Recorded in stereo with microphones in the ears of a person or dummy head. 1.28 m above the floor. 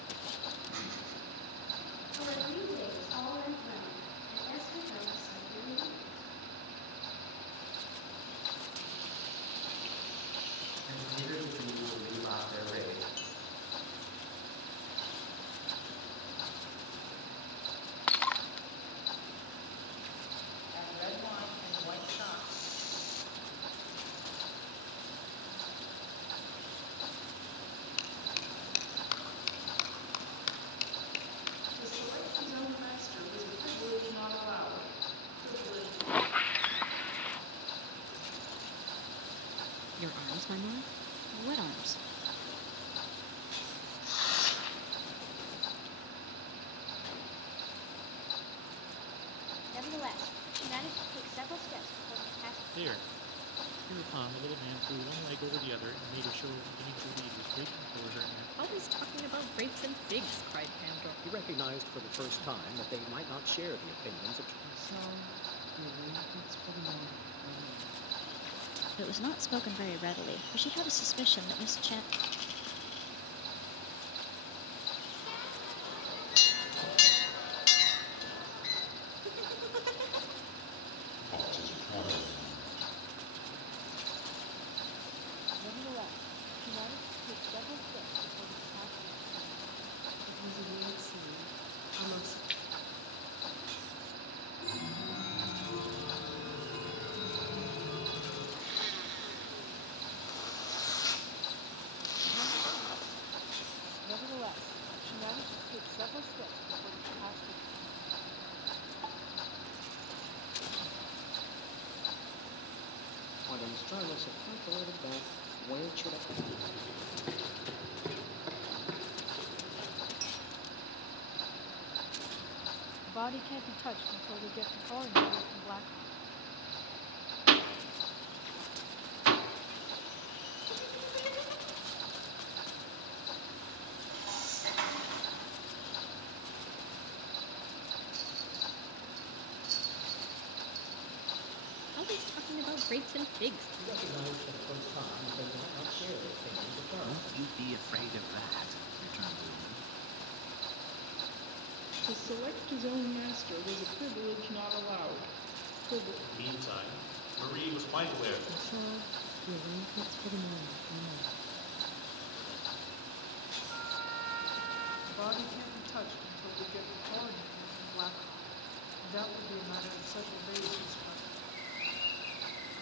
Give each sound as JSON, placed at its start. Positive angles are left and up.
{"t": 0.5, "sound": "laughter", "side_deg": -60, "distance_m": 6.0}
{"t": 2.2, "sound": "a woman speaking", "side_deg": 55, "distance_m": 8.5}
{"t": 8.8, "sound": "frying", "side_deg": -35, "distance_m": 6.0}
{"t": 10.9, "sound": "a man speaking", "side_deg": -70, "distance_m": 7.5}
{"t": 13.2, "sound": "a clink", "side_deg": 10, "distance_m": 4.0}
{"t": 18.1, "sound": "breaking glass", "side_deg": 10, "distance_m": 0.8}
{"t": 20.7, "sound": "a woman speaking", "side_deg": 50, "distance_m": 8.0}
{"t": 22.5, "sound": "a hiss", "side_deg": 45, "distance_m": 2.0}
{"t": 28.0, "sound": "a clap", "side_deg": 45, "distance_m": 3.5}
{"t": 31.8, "sound": "a woman speaking", "side_deg": -80, "distance_m": 9.5}
{"t": 36.0, "sound": "a squeak", "side_deg": 10, "distance_m": 0.6}
{"t": 40.0, "sound": "a woman speaking", "side_deg": -55, "distance_m": 0.6}
{"t": 44.0, "sound": "tearing paper", "side_deg": 80, "distance_m": 5.0}
{"t": 49.7, "sound": "a woman speaking", "side_deg": 0, "distance_m": 3.5}
{"t": 52.8, "sound": "a man speaking", "side_deg": -60, "distance_m": 0.7}
{"t": 58.6, "sound": "a woman speaking", "side_deg": -45, "distance_m": 1.0}
{"t": 61.2, "sound": "a man speaking", "side_deg": -15, "distance_m": 0.9}
{"t": 64.6, "sound": "a woman speaking", "side_deg": -80, "distance_m": 1.6}
{"t": 69.0, "sound": "a woman speaking", "side_deg": 30, "distance_m": 0.6}
{"t": 72.1, "sound": "a dropped coin", "side_deg": 35, "distance_m": 4.0}
{"t": 75.3, "sound": "a bell", "side_deg": 65, "distance_m": 2.5}
{"t": 79.2, "sound": "laughter", "side_deg": -85, "distance_m": 1.2}
{"t": 81.2, "sound": "a man speaking", "side_deg": 40, "distance_m": 7.0}
{"t": 85.6, "sound": "a woman speaking", "side_deg": -30, "distance_m": 1.0}
{"t": 90.3, "sound": "a woman speaking", "side_deg": -80, "distance_m": 2.0}
{"t": 92.5, "sound": "a splash", "side_deg": -5, "distance_m": 1.8}
{"t": 94.6, "sound": "a chime", "side_deg": 65, "distance_m": 4.5}
{"t": 98.6, "sound": "a blender", "side_deg": -60, "distance_m": 1.1}
{"t": 100.3, "sound": "a zipper", "side_deg": 20, "distance_m": 2.0}
{"t": 104.0, "sound": "a woman speaking", "side_deg": -25, "distance_m": 0.8}
{"t": 109.0, "sound": "a pop", "side_deg": -20, "distance_m": 1.3}
{"t": 113.5, "sound": "a man speaking", "side_deg": 30, "distance_m": 2.0}
{"t": 116.3, "sound": "running footsteps", "side_deg": 15, "distance_m": 2.0}
{"t": 120.2, "sound": "a clink", "side_deg": -85, "distance_m": 3.0}
{"t": 123.1, "sound": "a woman speaking", "side_deg": 10, "distance_m": 0.8}
{"t": 125.2, "sound": "hammering", "side_deg": -75, "distance_m": 1.7}
{"t": 130.7, "sound": "laughter", "side_deg": 85, "distance_m": 5.5}
{"t": 134.1, "sound": "dishes clattering", "side_deg": -55, "distance_m": 1.3}
{"t": 138.1, "sound": "a rattle", "side_deg": -55, "distance_m": 1.2}
{"t": 142.0, "sound": "a woman speaking", "side_deg": -50, "distance_m": 0.7}
{"t": 143.8, "sound": "a man speaking", "side_deg": -40, "distance_m": 5.0}
{"t": 147.0, "sound": "a man speaking", "side_deg": -65, "distance_m": 0.9}
{"t": 152.0, "sound": "a woman speaking", "side_deg": -40, "distance_m": 2.5}
{"t": 156.2, "sound": "a man speaking", "side_deg": 85, "distance_m": 7.5}
{"t": 158.5, "sound": "a woman speaking", "side_deg": -55, "distance_m": 1.3}
{"t": 163.7, "sound": "a trumpet", "side_deg": -75, "distance_m": 4.0}
{"t": 165.1, "sound": "a woman speaking", "side_deg": 65, "distance_m": 3.0}
{"t": 171.4, "sound": "a bird", "side_deg": 15, "distance_m": 7.0}